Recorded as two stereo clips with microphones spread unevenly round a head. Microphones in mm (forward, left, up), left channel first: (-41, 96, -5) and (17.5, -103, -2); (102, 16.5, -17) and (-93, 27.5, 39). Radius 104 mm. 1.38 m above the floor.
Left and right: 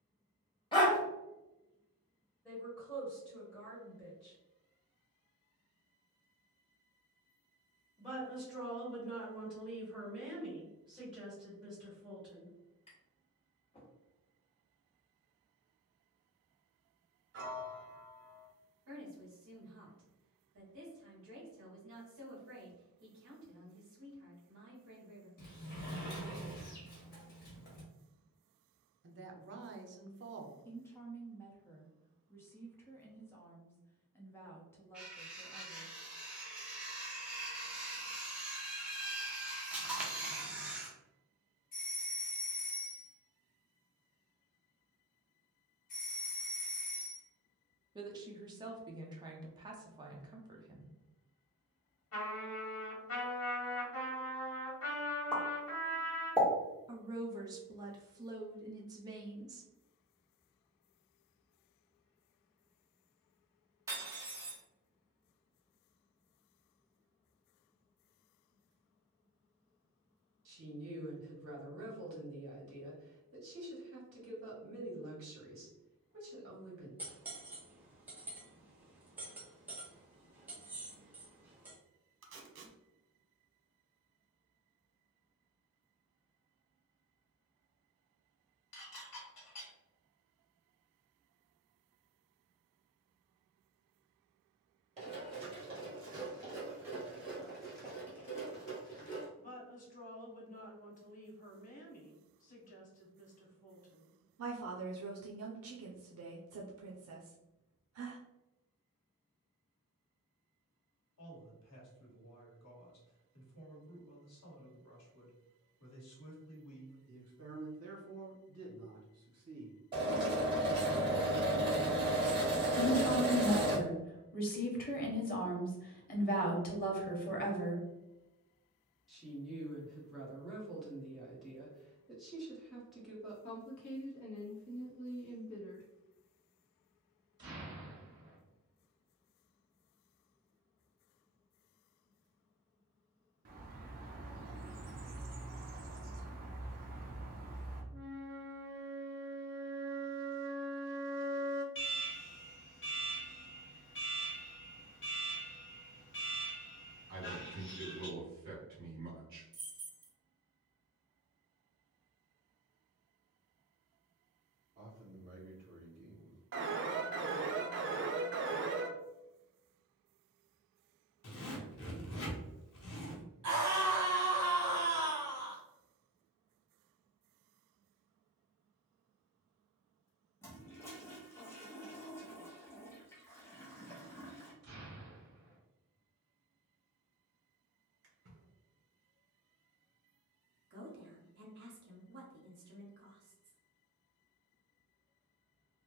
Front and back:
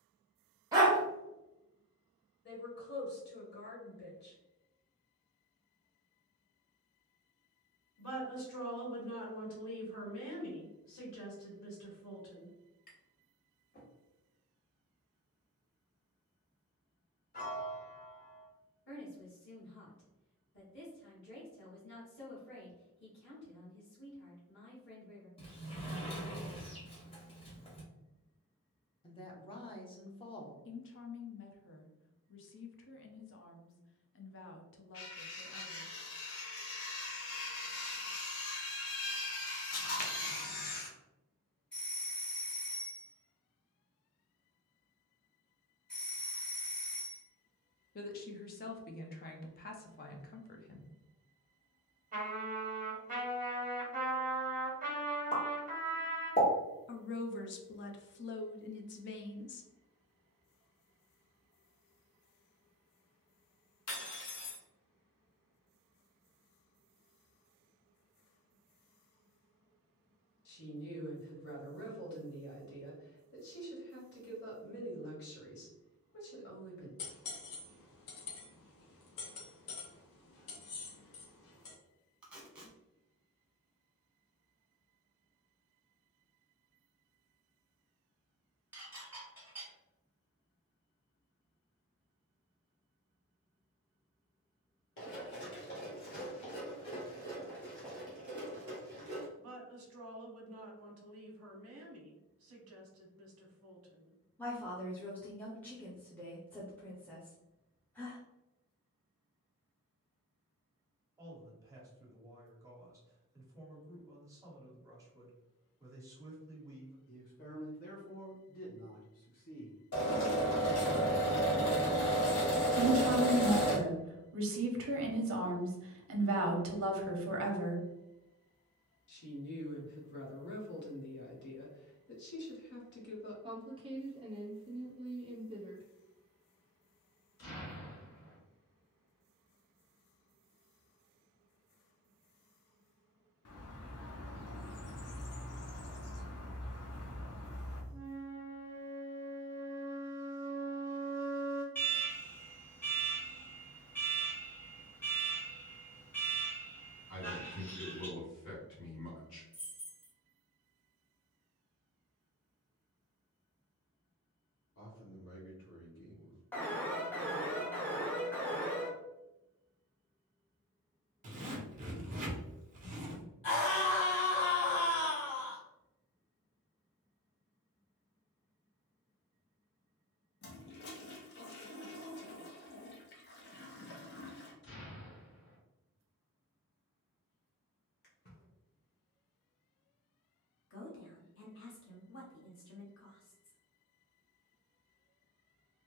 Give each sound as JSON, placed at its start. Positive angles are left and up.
{"t": 0.7, "sound": "a dog barking", "azimuth_deg": 160, "distance_m": 1.0}
{"t": 2.5, "sound": "a woman speaking", "azimuth_deg": 20, "distance_m": 1.2}
{"t": 8.0, "sound": "a woman speaking", "azimuth_deg": -5, "distance_m": 1.4}
{"t": 12.9, "sound": "tapping", "azimuth_deg": 50, "distance_m": 1.3}
{"t": 17.3, "sound": "a piano", "azimuth_deg": -60, "distance_m": 0.9}
{"t": 18.9, "sound": "a woman speaking", "azimuth_deg": -40, "distance_m": 1.4}
{"t": 25.4, "sound": "a sliding door", "azimuth_deg": 65, "distance_m": 1.2}
{"t": 29.0, "sound": "a woman speaking", "azimuth_deg": -50, "distance_m": 0.6}
{"t": 30.6, "sound": "a woman speaking", "azimuth_deg": 25, "distance_m": 0.6}
{"t": 34.9, "sound": "cutlery clinking", "azimuth_deg": 10, "distance_m": 0.9}
{"t": 39.7, "sound": "a camera shutter", "azimuth_deg": 0, "distance_m": 0.6}
{"t": 41.7, "sound": "a doorbell", "azimuth_deg": 65, "distance_m": 1.2}
{"t": 48.0, "sound": "a woman speaking", "azimuth_deg": -5, "distance_m": 0.6}
{"t": 52.1, "sound": "a trumpet", "azimuth_deg": 120, "distance_m": 1.3}
{"t": 55.3, "sound": "a pop", "azimuth_deg": 30, "distance_m": 1.0}
{"t": 56.9, "sound": "a woman speaking", "azimuth_deg": 0, "distance_m": 0.5}
{"t": 63.9, "sound": "cutlery clinking", "azimuth_deg": 0, "distance_m": 1.1}
{"t": 70.5, "sound": "a woman speaking", "azimuth_deg": -50, "distance_m": 1.7}
{"t": 77.0, "sound": "cutlery clinking", "azimuth_deg": 5, "distance_m": 0.7}
{"t": 82.2, "sound": "tape being pulled", "azimuth_deg": -90, "distance_m": 0.8}
{"t": 88.7, "sound": "dishes clattering", "azimuth_deg": 100, "distance_m": 1.4}
{"t": 95.0, "sound": "running footsteps", "azimuth_deg": -30, "distance_m": 1.8}
{"t": 99.4, "sound": "a woman speaking", "azimuth_deg": 160, "distance_m": 1.0}
{"t": 104.4, "sound": "a woman speaking", "azimuth_deg": -75, "distance_m": 0.5}
{"t": 111.2, "sound": "a man speaking", "azimuth_deg": 105, "distance_m": 1.3}
{"t": 117.1, "sound": "a man speaking", "azimuth_deg": -50, "distance_m": 1.1}
{"t": 119.9, "sound": "a drill", "azimuth_deg": -5, "distance_m": 1.3}
{"t": 122.8, "sound": "a woman speaking", "azimuth_deg": 155, "distance_m": 0.9}
{"t": 129.1, "sound": "a woman speaking", "azimuth_deg": 15, "distance_m": 0.9}
{"t": 133.4, "sound": "a woman speaking", "azimuth_deg": 110, "distance_m": 1.4}
{"t": 137.4, "sound": "an explosion", "azimuth_deg": -5, "distance_m": 1.6}
{"t": 143.4, "sound": "a bird", "azimuth_deg": -30, "distance_m": 0.6}
{"t": 147.9, "sound": "a flute", "azimuth_deg": -95, "distance_m": 0.5}
{"t": 151.8, "sound": "an alarm", "azimuth_deg": 70, "distance_m": 0.8}
{"t": 157.1, "sound": "a man speaking", "azimuth_deg": -25, "distance_m": 1.9}
{"t": 159.5, "sound": "keys jangling", "azimuth_deg": -115, "distance_m": 0.5}
{"t": 164.8, "sound": "a man speaking", "azimuth_deg": -15, "distance_m": 1.3}
{"t": 166.5, "sound": "an alarm", "azimuth_deg": -65, "distance_m": 0.5}
{"t": 171.2, "sound": "a zipper", "azimuth_deg": 130, "distance_m": 1.0}
{"t": 173.4, "sound": "a scream", "azimuth_deg": -65, "distance_m": 1.1}
{"t": 180.4, "sound": "a toilet flushing", "azimuth_deg": 30, "distance_m": 0.7}
{"t": 184.6, "sound": "an explosion", "azimuth_deg": -30, "distance_m": 1.6}
{"t": 188.0, "sound": "a splash", "azimuth_deg": -40, "distance_m": 1.1}
{"t": 190.7, "sound": "a woman speaking", "azimuth_deg": -25, "distance_m": 0.8}